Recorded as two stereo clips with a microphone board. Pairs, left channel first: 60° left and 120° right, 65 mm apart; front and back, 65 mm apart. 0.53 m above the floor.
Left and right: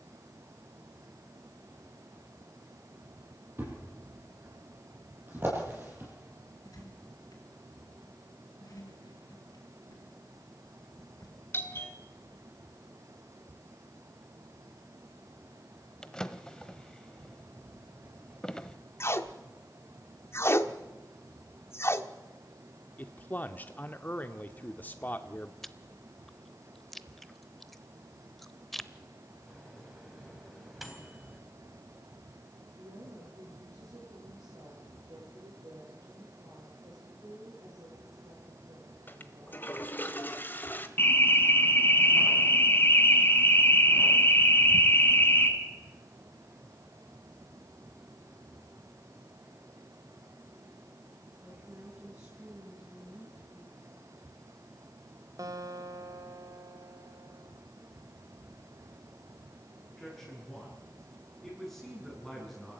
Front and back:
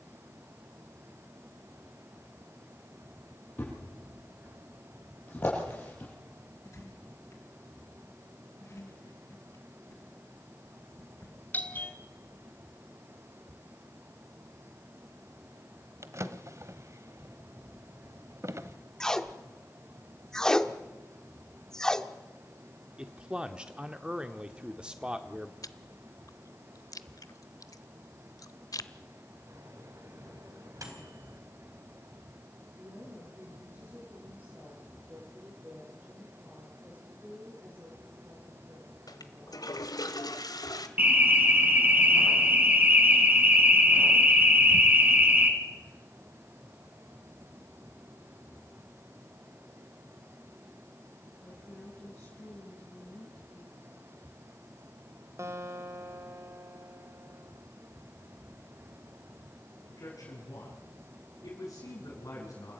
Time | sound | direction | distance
3.6 | a thud | 65° right | 8 m
6.7 | a squeak | 40° left | 4.5 m
11.5 | a doorbell | 40° left | 1.7 m
16.0 | a drawer | 140° left | 0.9 m
19.0 | tape being pulled | 75° left | 1.0 m
23.0 | a man speaking | 110° left | 0.9 m
25.6 | chewing | 30° right | 0.8 m
29.5 | a microwave | 150° left | 3.5 m
32.8 | a woman speaking | 125° right | 9.5 m
39.1 | a toilet flushing | straight ahead | 1.5 m
41.0 | an alarm | 115° left | 3 m
51.4 | a woman speaking | 55° right | 8 m
55.4 | a guitar | 140° right | 1.6 m
59.9 | a man speaking | 35° right | 6.5 m